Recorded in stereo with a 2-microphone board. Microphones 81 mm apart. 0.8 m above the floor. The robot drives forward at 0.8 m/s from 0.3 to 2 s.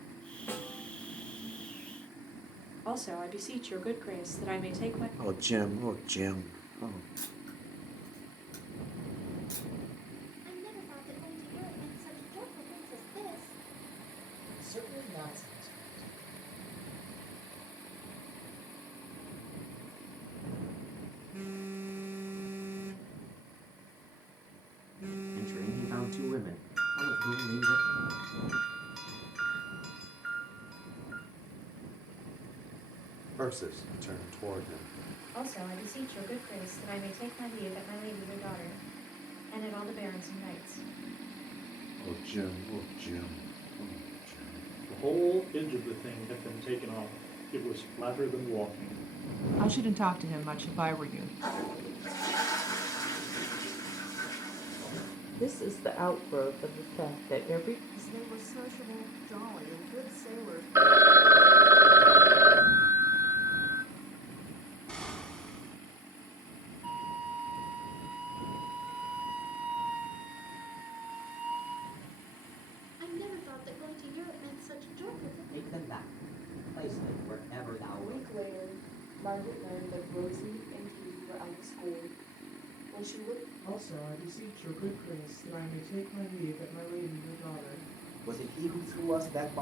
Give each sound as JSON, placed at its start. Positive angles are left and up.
{"t": 0.5, "sound": "a snare drum", "side_deg": 30, "distance_m": 1.5}
{"t": 2.9, "sound": "a woman speaking", "side_deg": -5, "distance_m": 2.0}
{"t": 5.2, "sound": "a man speaking", "side_deg": -40, "distance_m": 0.8}
{"t": 7.2, "sound": "a camera shutter", "side_deg": 70, "distance_m": 5.5}
{"t": 10.4, "sound": "a woman speaking", "side_deg": -50, "distance_m": 3.5}
{"t": 14.6, "sound": "a man speaking", "side_deg": -80, "distance_m": 4.0}
{"t": 21.3, "sound": "a phone buzzing", "side_deg": -25, "distance_m": 0.8}
{"t": 25.4, "sound": "a man speaking", "side_deg": -55, "distance_m": 1.6}
{"t": 26.8, "sound": "a doorbell", "side_deg": -5, "distance_m": 1.8}
{"t": 33.4, "sound": "a man speaking", "side_deg": -35, "distance_m": 2.0}
{"t": 35.3, "sound": "a woman speaking", "side_deg": 25, "distance_m": 4.0}
{"t": 42.0, "sound": "a man speaking", "side_deg": 15, "distance_m": 1.4}
{"t": 44.9, "sound": "a man speaking", "side_deg": 15, "distance_m": 1.6}
{"t": 49.6, "sound": "a woman speaking", "side_deg": -20, "distance_m": 0.8}
{"t": 51.4, "sound": "a toilet flushing", "side_deg": 60, "distance_m": 6.0}
{"t": 55.4, "sound": "a woman speaking", "side_deg": 40, "distance_m": 0.8}
{"t": 57.9, "sound": "a woman speaking", "side_deg": -45, "distance_m": 1.4}
{"t": 60.8, "sound": "a phone ringing", "side_deg": -40, "distance_m": 0.6}
{"t": 64.9, "sound": "an explosion", "side_deg": 10, "distance_m": 1.4}
{"t": 66.8, "sound": "a flute", "side_deg": -20, "distance_m": 0.9}
{"t": 73.0, "sound": "a woman speaking", "side_deg": -75, "distance_m": 2.5}
{"t": 75.5, "sound": "a man speaking", "side_deg": 50, "distance_m": 6.5}
{"t": 78.0, "sound": "a woman speaking", "side_deg": -60, "distance_m": 5.0}
{"t": 83.6, "sound": "a woman speaking", "side_deg": 65, "distance_m": 4.0}
{"t": 88.3, "sound": "a man speaking", "side_deg": -55, "distance_m": 2.0}